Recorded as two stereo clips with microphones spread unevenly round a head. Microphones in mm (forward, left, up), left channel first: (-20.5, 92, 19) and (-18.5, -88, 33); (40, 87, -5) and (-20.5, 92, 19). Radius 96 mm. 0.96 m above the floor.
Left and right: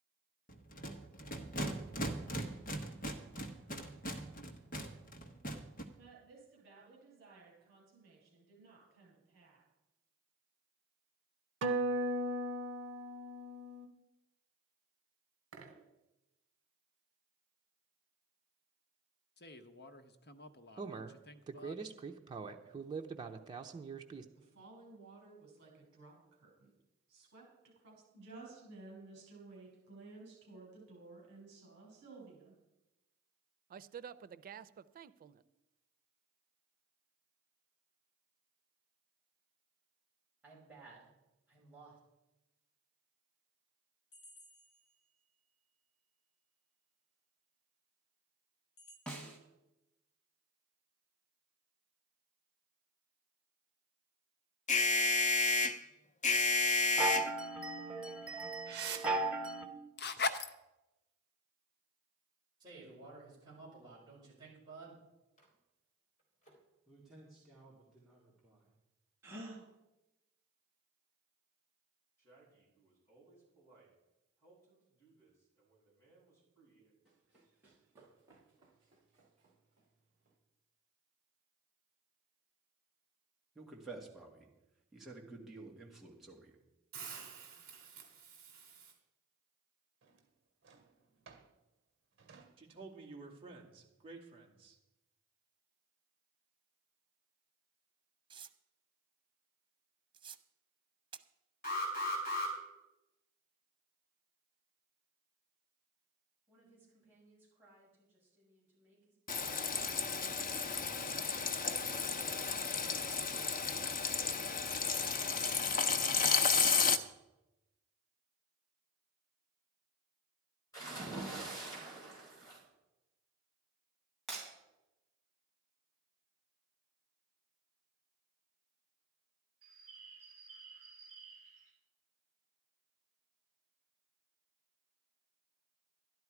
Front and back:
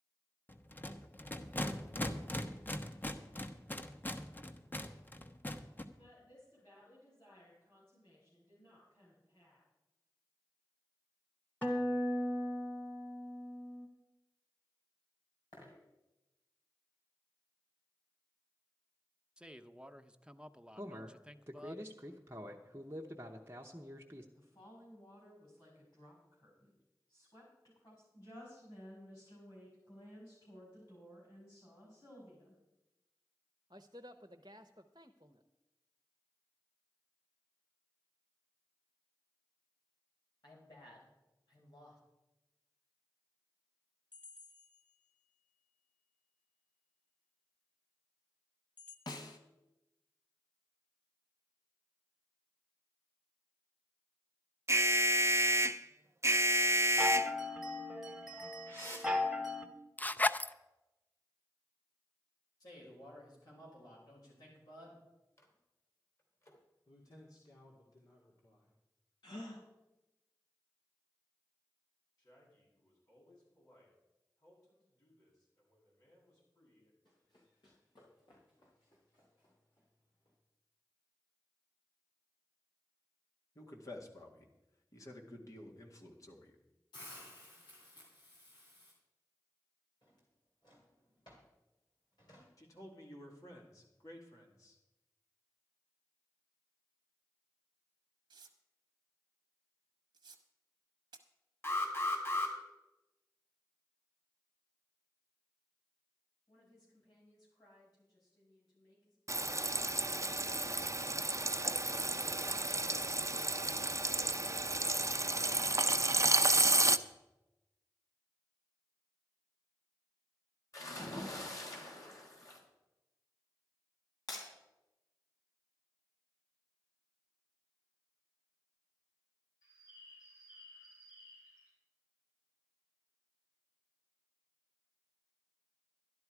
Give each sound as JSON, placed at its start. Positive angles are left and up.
{"t": 0.5, "sound": "a rattle", "azimuth_deg": 50, "distance_m": 1.1}
{"t": 6.0, "sound": "a woman speaking", "azimuth_deg": -55, "distance_m": 8.0}
{"t": 11.6, "sound": "a guitar", "azimuth_deg": -95, "distance_m": 1.2}
{"t": 15.5, "sound": "a dropped coin", "azimuth_deg": -70, "distance_m": 1.9}
{"t": 19.4, "sound": "a man speaking", "azimuth_deg": 90, "distance_m": 0.8}
{"t": 20.8, "sound": "a man speaking", "azimuth_deg": -125, "distance_m": 0.8}
{"t": 24.4, "sound": "a woman speaking", "azimuth_deg": -55, "distance_m": 6.0}
{"t": 28.1, "sound": "a woman speaking", "azimuth_deg": -50, "distance_m": 5.0}
{"t": 33.7, "sound": "a man speaking", "azimuth_deg": -130, "distance_m": 0.6}
{"t": 40.4, "sound": "a man speaking", "azimuth_deg": -10, "distance_m": 5.0}
{"t": 44.1, "sound": "a bell", "azimuth_deg": 70, "distance_m": 1.6}
{"t": 49.1, "sound": "a snare drum", "azimuth_deg": 5, "distance_m": 1.2}
{"t": 54.7, "sound": "an alarm", "azimuth_deg": 120, "distance_m": 0.6}
{"t": 57.0, "sound": "a chime", "azimuth_deg": -160, "distance_m": 0.8}
{"t": 58.7, "sound": "a whoosh", "azimuth_deg": -60, "distance_m": 1.5}
{"t": 60.0, "sound": "a zipper", "azimuth_deg": 55, "distance_m": 0.6}
{"t": 62.6, "sound": "a man speaking", "azimuth_deg": -20, "distance_m": 5.5}
{"t": 65.4, "sound": "a microwave", "azimuth_deg": 35, "distance_m": 3.0}
{"t": 66.9, "sound": "a man speaking", "azimuth_deg": 0, "distance_m": 2.0}
{"t": 69.2, "sound": "a gasp", "azimuth_deg": -10, "distance_m": 3.0}
{"t": 72.2, "sound": "a man speaking", "azimuth_deg": 15, "distance_m": 8.0}
{"t": 77.0, "sound": "running footsteps", "azimuth_deg": 0, "distance_m": 5.5}
{"t": 83.5, "sound": "a man speaking", "azimuth_deg": 0, "distance_m": 1.9}
{"t": 86.9, "sound": "a hiss", "azimuth_deg": -45, "distance_m": 3.0}
{"t": 90.0, "sound": "a drawer", "azimuth_deg": -55, "distance_m": 2.0}
{"t": 92.6, "sound": "a man speaking", "azimuth_deg": -25, "distance_m": 2.0}
{"t": 98.3, "sound": "tearing paper", "azimuth_deg": -155, "distance_m": 0.7}
{"t": 101.6, "sound": "an alarm", "azimuth_deg": 45, "distance_m": 4.0}
{"t": 106.5, "sound": "a woman speaking", "azimuth_deg": -10, "distance_m": 7.0}
{"t": 109.3, "sound": "frying", "azimuth_deg": 125, "distance_m": 0.6}
{"t": 120.7, "sound": "a splash", "azimuth_deg": 20, "distance_m": 3.5}
{"t": 124.3, "sound": "breaking glass", "azimuth_deg": 0, "distance_m": 3.5}
{"t": 129.6, "sound": "a bird", "azimuth_deg": -40, "distance_m": 3.5}